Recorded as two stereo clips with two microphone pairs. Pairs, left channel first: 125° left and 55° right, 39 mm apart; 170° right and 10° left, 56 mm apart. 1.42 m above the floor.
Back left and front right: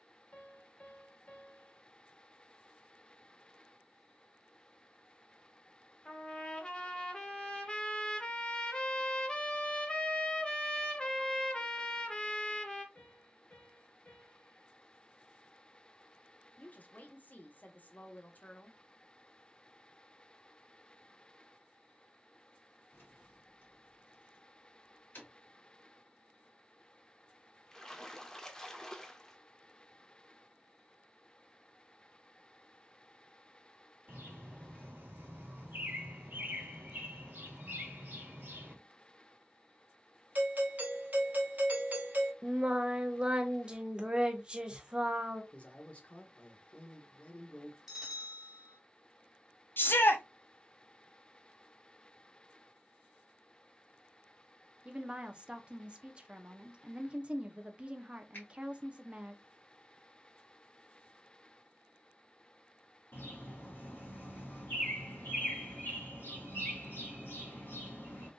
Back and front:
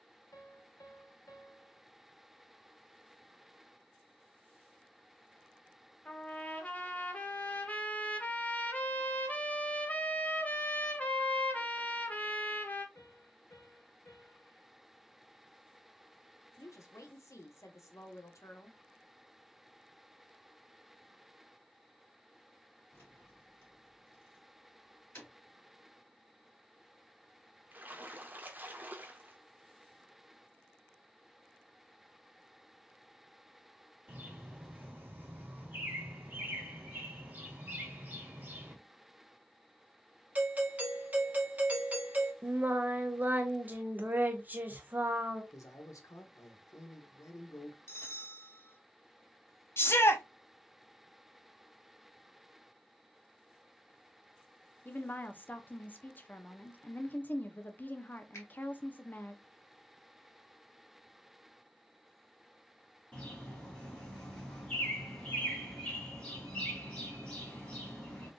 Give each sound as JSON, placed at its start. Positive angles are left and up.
{"t": 0.3, "sound": "a piano", "azimuth_deg": 170, "distance_m": 0.6}
{"t": 6.0, "sound": "a trumpet", "azimuth_deg": 160, "distance_m": 0.6}
{"t": 12.9, "sound": "a piano", "azimuth_deg": 170, "distance_m": 2.0}
{"t": 16.6, "sound": "a woman speaking", "azimuth_deg": 165, "distance_m": 0.7}
{"t": 22.9, "sound": "keys jangling", "azimuth_deg": 145, "distance_m": 2.0}
{"t": 27.7, "sound": "a splash", "azimuth_deg": 55, "distance_m": 0.5}
{"t": 34.1, "sound": "a bird", "azimuth_deg": -40, "distance_m": 1.2}
{"t": 40.4, "sound": "a doorbell", "azimuth_deg": -45, "distance_m": 1.0}
{"t": 42.4, "sound": "singing", "azimuth_deg": -10, "distance_m": 0.5}
{"t": 45.5, "sound": "a man speaking", "azimuth_deg": 180, "distance_m": 0.9}
{"t": 47.9, "sound": "a bell", "azimuth_deg": -130, "distance_m": 1.0}
{"t": 49.8, "sound": "a shout", "azimuth_deg": 145, "distance_m": 0.7}
{"t": 54.9, "sound": "a woman speaking", "azimuth_deg": -115, "distance_m": 0.5}
{"t": 58.3, "sound": "a finger snap", "azimuth_deg": 155, "distance_m": 1.9}
{"t": 63.1, "sound": "a bird", "azimuth_deg": 120, "distance_m": 1.7}